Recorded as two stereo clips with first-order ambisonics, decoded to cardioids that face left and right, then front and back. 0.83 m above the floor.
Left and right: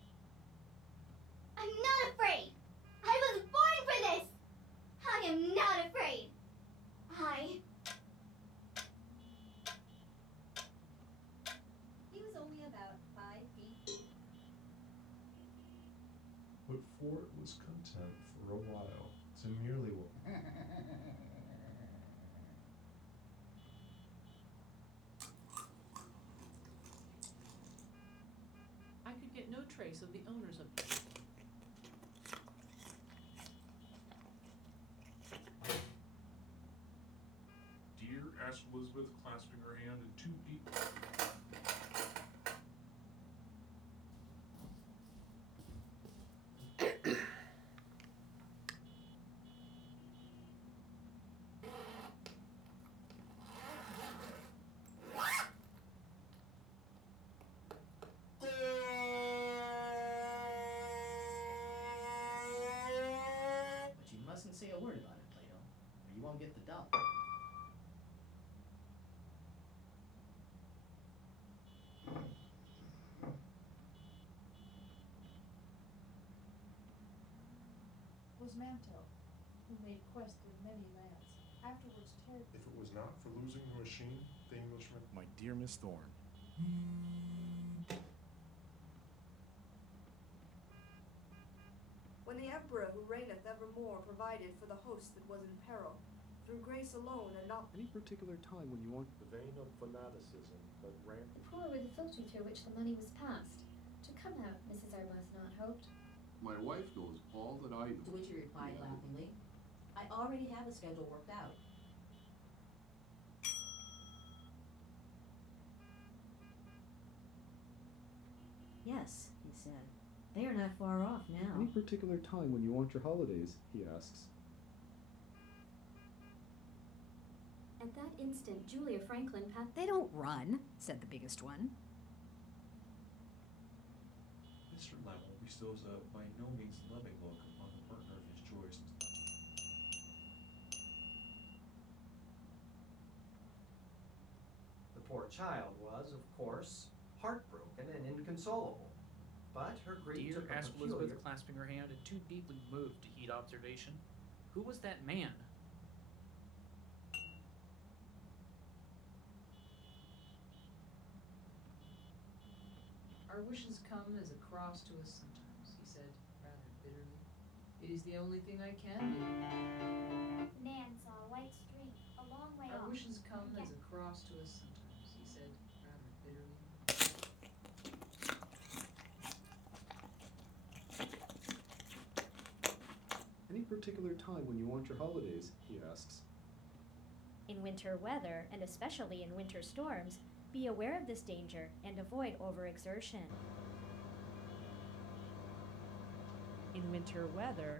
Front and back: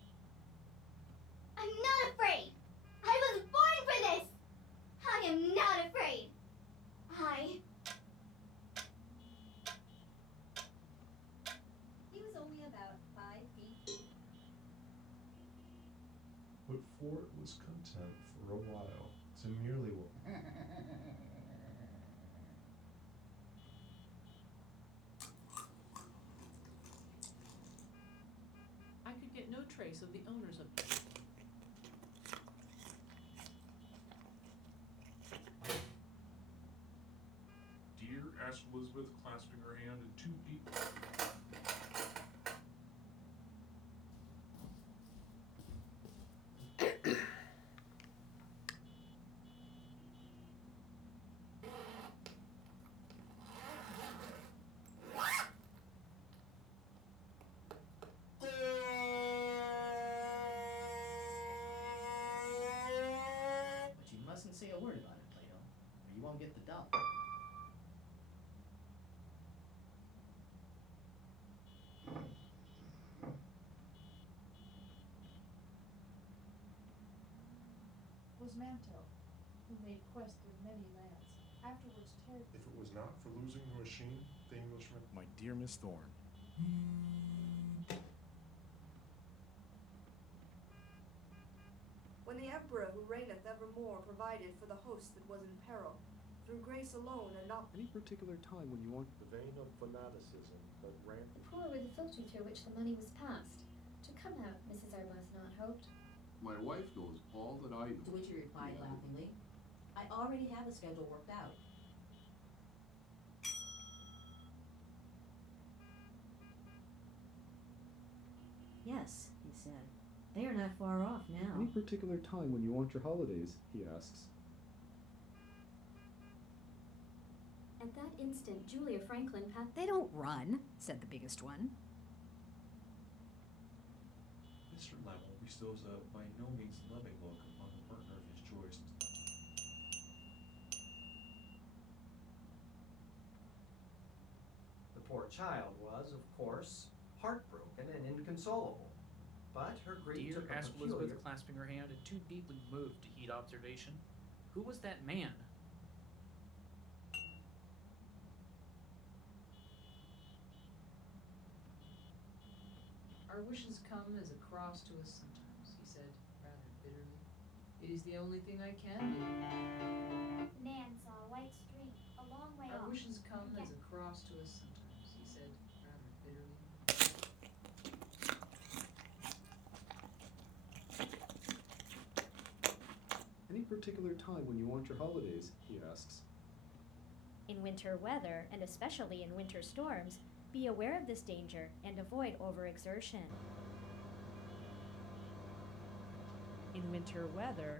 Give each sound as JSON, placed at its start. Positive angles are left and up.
{"t": 1.6, "sound": "a shout", "azimuth_deg": -50, "distance_m": 1.4}
{"t": 7.8, "sound": "ticking", "azimuth_deg": 135, "distance_m": 1.0}
{"t": 12.1, "sound": "a woman speaking", "azimuth_deg": -25, "distance_m": 3.5}
{"t": 13.9, "sound": "a cowbell", "azimuth_deg": 70, "distance_m": 3.0}
{"t": 16.7, "sound": "a man speaking", "azimuth_deg": 110, "distance_m": 3.5}
{"t": 20.1, "sound": "laughter", "azimuth_deg": 105, "distance_m": 3.0}
{"t": 25.2, "sound": "chewing", "azimuth_deg": -45, "distance_m": 3.5}
{"t": 29.1, "sound": "a woman speaking", "azimuth_deg": -25, "distance_m": 1.9}
{"t": 30.8, "sound": "chewing", "azimuth_deg": -165, "distance_m": 0.8}
{"t": 35.6, "sound": "a door slam", "azimuth_deg": 100, "distance_m": 3.0}
{"t": 38.0, "sound": "a man speaking", "azimuth_deg": 35, "distance_m": 4.5}
{"t": 40.7, "sound": "cutlery clinking", "azimuth_deg": -120, "distance_m": 1.1}
{"t": 44.1, "sound": "footsteps", "azimuth_deg": 20, "distance_m": 2.5}
{"t": 46.8, "sound": "throat clearing", "azimuth_deg": -30, "distance_m": 0.7}
{"t": 51.6, "sound": "a zipper", "azimuth_deg": -145, "distance_m": 1.4}
{"t": 58.4, "sound": "a shout", "azimuth_deg": 25, "distance_m": 4.5}
{"t": 64.0, "sound": "a man speaking", "azimuth_deg": 20, "distance_m": 2.0}
{"t": 66.9, "sound": "a piano", "azimuth_deg": 115, "distance_m": 1.8}
{"t": 72.0, "sound": "a crack", "azimuth_deg": 110, "distance_m": 3.0}
{"t": 78.4, "sound": "a woman speaking", "azimuth_deg": 85, "distance_m": 3.0}
{"t": 82.5, "sound": "a man speaking", "azimuth_deg": 115, "distance_m": 3.0}
{"t": 85.1, "sound": "a man speaking", "azimuth_deg": -60, "distance_m": 0.6}
{"t": 86.6, "sound": "a phone buzzing", "azimuth_deg": -5, "distance_m": 4.0}
{"t": 87.9, "sound": "a microwave", "azimuth_deg": -15, "distance_m": 1.6}
{"t": 92.3, "sound": "a woman speaking", "azimuth_deg": 125, "distance_m": 2.5}
{"t": 97.7, "sound": "a man speaking", "azimuth_deg": 25, "distance_m": 0.5}
{"t": 99.2, "sound": "a man speaking", "azimuth_deg": -175, "distance_m": 2.0}
{"t": 101.3, "sound": "a woman speaking", "azimuth_deg": 45, "distance_m": 4.0}
{"t": 106.4, "sound": "a man speaking", "azimuth_deg": -65, "distance_m": 2.0}
{"t": 108.0, "sound": "a woman speaking", "azimuth_deg": 25, "distance_m": 4.5}
{"t": 113.4, "sound": "a bell", "azimuth_deg": 75, "distance_m": 2.5}
{"t": 118.8, "sound": "a woman speaking", "azimuth_deg": 120, "distance_m": 1.3}
{"t": 121.5, "sound": "a man speaking", "azimuth_deg": 80, "distance_m": 0.7}
{"t": 127.8, "sound": "a woman speaking", "azimuth_deg": -40, "distance_m": 2.5}
{"t": 129.8, "sound": "a woman speaking", "azimuth_deg": 65, "distance_m": 0.6}
{"t": 134.7, "sound": "a man speaking", "azimuth_deg": 50, "distance_m": 4.0}
{"t": 139.0, "sound": "a bell", "azimuth_deg": 175, "distance_m": 1.4}
{"t": 144.9, "sound": "a man speaking", "azimuth_deg": 5, "distance_m": 3.5}
{"t": 150.2, "sound": "a man speaking", "azimuth_deg": -110, "distance_m": 1.3}
{"t": 157.1, "sound": "dishes clattering", "azimuth_deg": 60, "distance_m": 3.5}
{"t": 163.3, "sound": "a woman speaking", "azimuth_deg": 25, "distance_m": 4.5}
{"t": 169.0, "sound": "a piano", "azimuth_deg": 35, "distance_m": 2.5}
{"t": 170.6, "sound": "a woman speaking", "azimuth_deg": 90, "distance_m": 4.5}
{"t": 172.7, "sound": "a woman speaking", "azimuth_deg": -20, "distance_m": 4.5}
{"t": 176.9, "sound": "chewing", "azimuth_deg": 170, "distance_m": 0.7}
{"t": 183.5, "sound": "a man speaking", "azimuth_deg": -25, "distance_m": 1.8}
{"t": 187.5, "sound": "a woman speaking", "azimuth_deg": 5, "distance_m": 1.1}
{"t": 193.3, "sound": "a microwave", "azimuth_deg": 80, "distance_m": 2.0}
{"t": 196.7, "sound": "a woman speaking", "azimuth_deg": -85, "distance_m": 0.7}